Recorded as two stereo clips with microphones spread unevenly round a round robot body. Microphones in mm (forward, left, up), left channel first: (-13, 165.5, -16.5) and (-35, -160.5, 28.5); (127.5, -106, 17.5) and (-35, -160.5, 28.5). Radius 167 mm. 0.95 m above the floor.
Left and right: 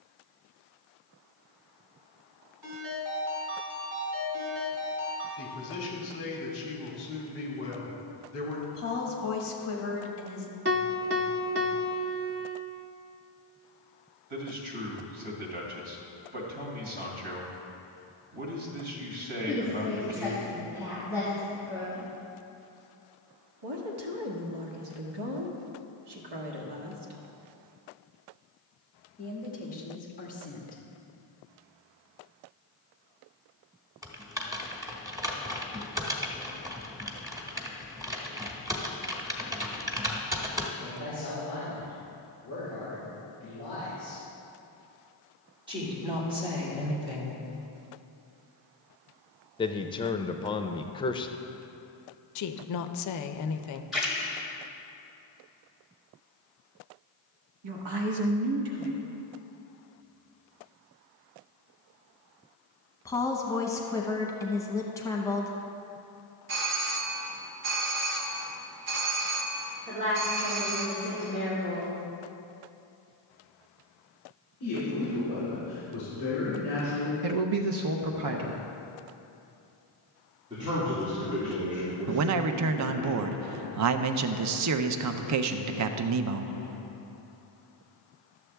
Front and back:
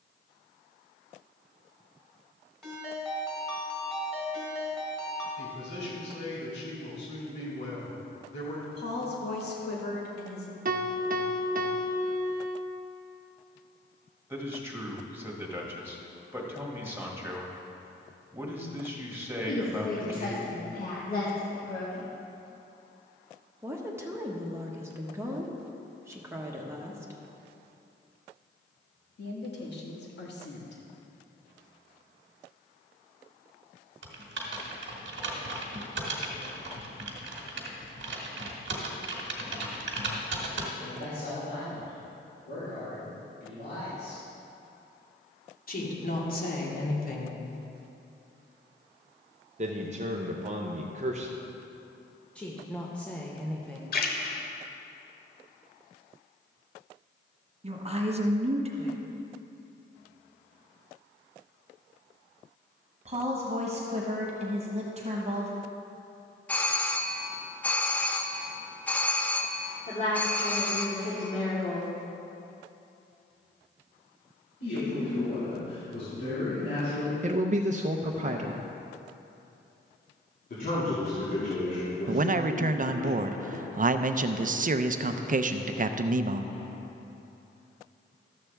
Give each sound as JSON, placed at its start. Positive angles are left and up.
{"t": 2.6, "sound": "a ringtone", "azimuth_deg": -70, "distance_m": 3.0}
{"t": 5.4, "sound": "a man speaking", "azimuth_deg": 40, "distance_m": 2.5}
{"t": 8.7, "sound": "a woman speaking", "azimuth_deg": 45, "distance_m": 1.7}
{"t": 10.7, "sound": "a piano", "azimuth_deg": -140, "distance_m": 0.6}
{"t": 14.3, "sound": "a man speaking", "azimuth_deg": -85, "distance_m": 2.0}
{"t": 19.5, "sound": "a woman speaking", "azimuth_deg": -5, "distance_m": 1.4}
{"t": 23.6, "sound": "a woman speaking", "azimuth_deg": -85, "distance_m": 1.2}
{"t": 29.2, "sound": "a woman speaking", "azimuth_deg": 20, "distance_m": 1.7}
{"t": 34.0, "sound": "typing on a keyboard", "azimuth_deg": -175, "distance_m": 1.1}
{"t": 40.8, "sound": "a man speaking", "azimuth_deg": 10, "distance_m": 3.5}
{"t": 45.7, "sound": "a woman speaking", "azimuth_deg": -15, "distance_m": 2.0}
{"t": 49.6, "sound": "a man speaking", "azimuth_deg": 150, "distance_m": 0.5}
{"t": 52.4, "sound": "a woman speaking", "azimuth_deg": 100, "distance_m": 0.6}
{"t": 53.9, "sound": "a splash", "azimuth_deg": -10, "distance_m": 1.3}
{"t": 57.6, "sound": "a woman speaking", "azimuth_deg": -105, "distance_m": 1.5}
{"t": 63.0, "sound": "a woman speaking", "azimuth_deg": 155, "distance_m": 1.0}
{"t": 66.5, "sound": "a doorbell", "azimuth_deg": -55, "distance_m": 0.8}
{"t": 69.9, "sound": "a woman speaking", "azimuth_deg": -30, "distance_m": 2.0}
{"t": 74.6, "sound": "a man speaking", "azimuth_deg": 40, "distance_m": 3.5}
{"t": 77.2, "sound": "a man speaking", "azimuth_deg": -115, "distance_m": 0.6}
{"t": 80.5, "sound": "a man speaking", "azimuth_deg": -15, "distance_m": 2.0}
{"t": 82.1, "sound": "a man speaking", "azimuth_deg": -130, "distance_m": 0.5}